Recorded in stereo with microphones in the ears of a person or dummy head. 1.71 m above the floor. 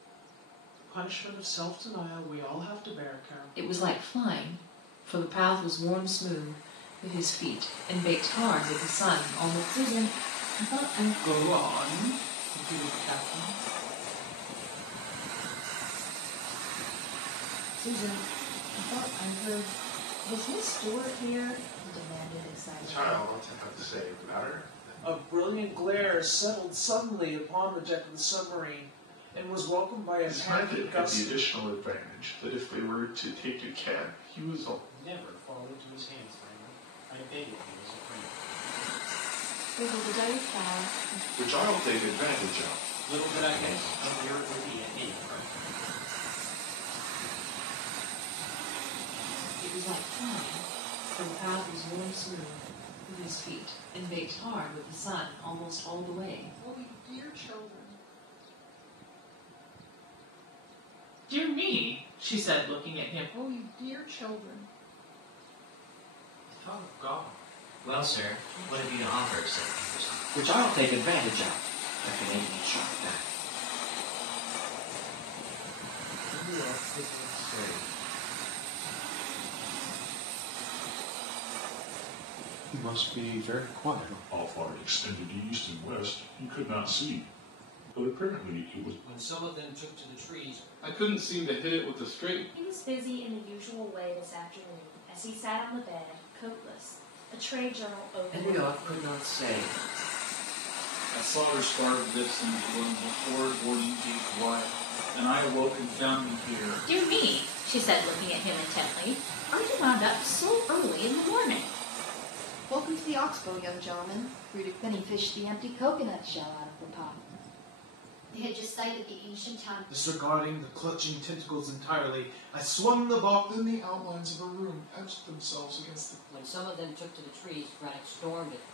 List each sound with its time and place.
0.8 s a woman speaking: 70° right (ahead or behind), 1.0 m
3.6 s a woman speaking: 65° left (ahead or behind), 0.6 m
9.7 s a woman speaking: 35° right (ahead or behind), 1.1 m
11.2 s a woman speaking: 75° right (ahead or behind), 0.5 m
17.8 s a woman speaking: 10° left (ahead or behind), 0.6 m
22.8 s a man speaking: 65° right (ahead or behind), 1.3 m
25.0 s a woman speaking: 35° right (ahead or behind), 0.6 m
30.3 s a man speaking: 65° right (ahead or behind), 1.9 m
34.9 s a man speaking: 65° right (ahead or behind), 1.9 m
39.8 s a woman speaking: 80° left, 0.6 m
41.4 s a man speaking: 85° right, 1.3 m
43.1 s a man speaking: 75° right (ahead or behind), 1.8 m
49.6 s a woman speaking: 5° right (ahead or behind), 1.0 m
56.6 s a woman speaking: 60° right (ahead or behind), 1.9 m
61.3 s a woman speaking: 60° right (ahead or behind), 1.3 m
63.3 s a woman speaking: 15° right (ahead or behind), 0.6 m
66.5 s a man speaking: 60° right (ahead or behind), 1.2 m
67.8 s a man speaking: 65° right (ahead or behind), 1.9 m
70.3 s a man speaking: 25° right (ahead or behind), 0.7 m
76.3 s a man speaking: 60° left (ahead or behind), 0.6 m
82.7 s a man speaking: 30° right (ahead or behind), 0.5 m
84.3 s a man speaking: 65° right (ahead or behind), 1.9 m
89.0 s a man speaking: 65° right (ahead or behind), 1.5 m
90.8 s a man speaking: 20° left (ahead or behind), 0.9 m
92.5 s a woman speaking: 35° right (ahead or behind), 0.6 m
98.3 s a man speaking: 45° right (ahead or behind), 0.7 m
101.1 s a man speaking: 70° right (ahead or behind), 1.9 m
106.9 s a woman speaking: 45° left (ahead or behind), 0.5 m
112.7 s a woman speaking: centre (ahead or behind), 0.7 m
114.8 s a woman speaking: 40° right (ahead or behind), 0.9 m
118.3 s a woman speaking: 70° right (ahead or behind), 1.7 m
119.9 s a man speaking: 65° right (ahead or behind), 0.5 m
123.5 s a woman speaking: 65° right (ahead or behind), 2.0 m
126.3 s a man speaking: 15° left (ahead or behind), 1.0 m